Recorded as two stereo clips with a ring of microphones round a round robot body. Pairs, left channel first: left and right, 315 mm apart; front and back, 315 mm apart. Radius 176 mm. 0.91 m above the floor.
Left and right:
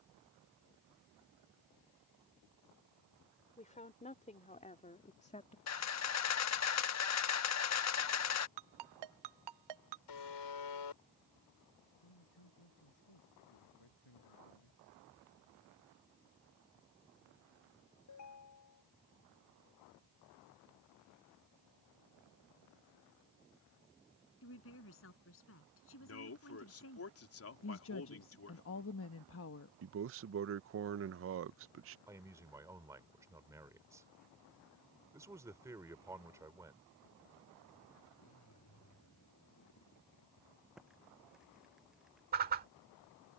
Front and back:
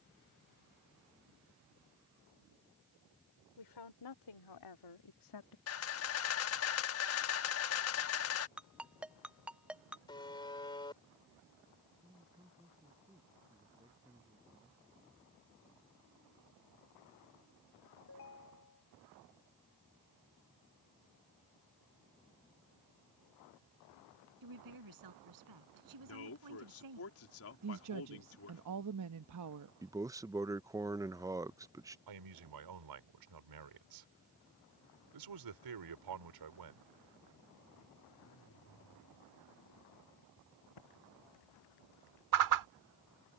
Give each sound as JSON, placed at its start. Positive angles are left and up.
{"t": 3.6, "sound": "a woman speaking", "azimuth_deg": 25}
{"t": 5.7, "sound": "a camera shutter", "azimuth_deg": 50}
{"t": 8.6, "sound": "a ringtone", "azimuth_deg": -95}
{"t": 10.1, "sound": "a buzzer", "azimuth_deg": 80}
{"t": 12.0, "sound": "a man speaking", "azimuth_deg": 100}
{"t": 18.1, "sound": "a ringtone", "azimuth_deg": 55}
{"t": 24.4, "sound": "a woman speaking", "azimuth_deg": 145}
{"t": 26.0, "sound": "a man speaking", "azimuth_deg": 50}
{"t": 27.6, "sound": "a woman speaking", "azimuth_deg": 140}
{"t": 29.8, "sound": "a man speaking", "azimuth_deg": -105}
{"t": 32.1, "sound": "a man speaking", "azimuth_deg": -170}
{"t": 38.2, "sound": "a zipper", "azimuth_deg": 55}
{"t": 40.8, "sound": "typing on a keyboard", "azimuth_deg": 0}
{"t": 42.3, "sound": "a whoosh", "azimuth_deg": -155}